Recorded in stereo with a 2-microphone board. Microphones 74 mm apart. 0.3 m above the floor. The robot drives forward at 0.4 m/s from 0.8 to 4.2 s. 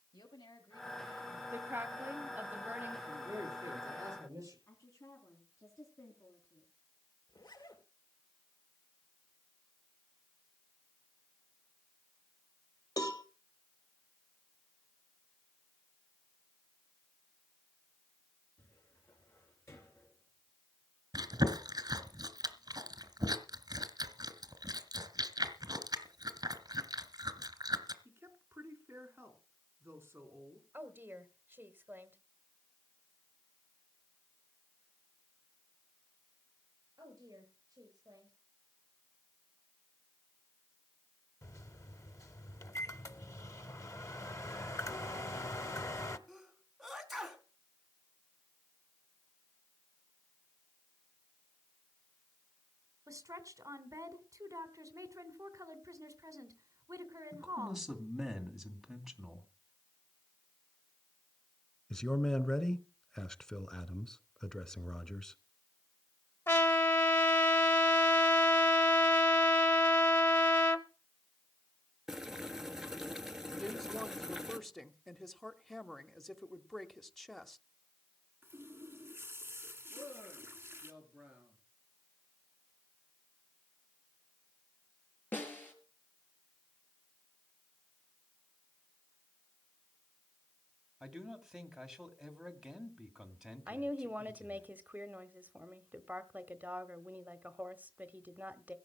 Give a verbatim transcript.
The open air agreed. The crackling of the burning. I'm very curious. I asked my mistress. After traveling, just a spoonful or two. Health, though so old. Oh dear, she exclaimed. Oh dear, she exclaimed. Was stretched on bed, two doctors, matron, four colored prisoners present. Whitaker and Hall. The coolness of men is intentional. Is your man ready? Asked Phil Adams, addressing Rogers. Dave's lungs were bursting and his heart hammering as if it would break his chest. Word, yelled Brown. I do not think I shall ever again be content. I knew he wanted to make his queer noises for me, to bark like a dog or whinny like a horse, but he did not dare.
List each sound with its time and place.
0.1 s a woman speaking: 75° left (ahead or behind), 5 m
1.5 s a woman speaking: 30° right (ahead or behind), 1.6 m; by 3.0 s 25° right (ahead or behind), 1.9 m
3.1 s a man speaking: 50° right (ahead or behind), 6 m; by 4.6 s 45° right (ahead or behind), 6.5 m
4.7 s a woman speaking: 45° left (ahead or behind), 3 m
7.3 s a zipper: 75° left (ahead or behind), 4 m
13.0 s a cowbell: 50° left (ahead or behind), 3 m
18.6 s a cupboard door: 35° left (ahead or behind), 4 m
21.1 s chewing: 70° right (ahead or behind), 2.0 m
28.1 s a woman speaking: 30° right (ahead or behind), 3.5 m
30.7 s a woman speaking: 30° right (ahead or behind), 1.6 m
37.0 s a woman speaking: 55° right (ahead or behind), 6 m
41.4 s a microwave: 45° left (ahead or behind), 0.9 m
46.3 s a sneeze: centre (ahead or behind), 3.5 m
53.1 s a woman speaking: 50° right (ahead or behind), 1.9 m
57.3 s a man speaking: 5° right (ahead or behind), 2.5 m
61.9 s a man speaking: 10° left (ahead or behind), 1.0 m
66.5 s a trumpet: 35° left (ahead or behind), 1.1 m
72.1 s boiling: 5° right (ahead or behind), 1.5 m
73.6 s a woman speaking: 5° left (ahead or behind), 1.0 m
78.4 s a running tap: 30° right (ahead or behind), 2 m
79.9 s a man speaking: 15° right (ahead or behind), 4.5 m
85.3 s a snare drum: 25° left (ahead or behind), 4 m
91.0 s a man speaking: 5° right (ahead or behind), 2.5 m
93.7 s a woman speaking: 25° right (ahead or behind), 1.0 m